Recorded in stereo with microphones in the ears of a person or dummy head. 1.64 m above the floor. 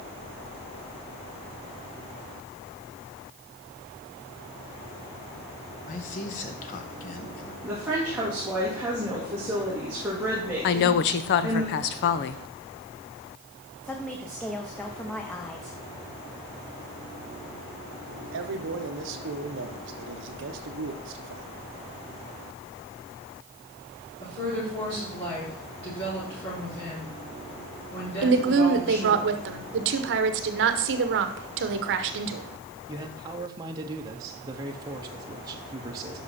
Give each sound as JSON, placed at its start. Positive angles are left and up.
{"t": 5.9, "sound": "a man speaking", "side_deg": 45, "distance_m": 1.3}
{"t": 7.6, "sound": "a woman speaking", "side_deg": -10, "distance_m": 2.5}
{"t": 10.6, "sound": "a woman speaking", "side_deg": 60, "distance_m": 0.7}
{"t": 13.8, "sound": "a woman speaking", "side_deg": 10, "distance_m": 0.9}
{"t": 18.3, "sound": "a man speaking", "side_deg": -65, "distance_m": 1.0}
{"t": 24.2, "sound": "a woman speaking", "side_deg": 25, "distance_m": 5.5}
{"t": 28.2, "sound": "a woman speaking", "side_deg": -65, "distance_m": 1.0}
{"t": 32.9, "sound": "a man speaking", "side_deg": -20, "distance_m": 0.8}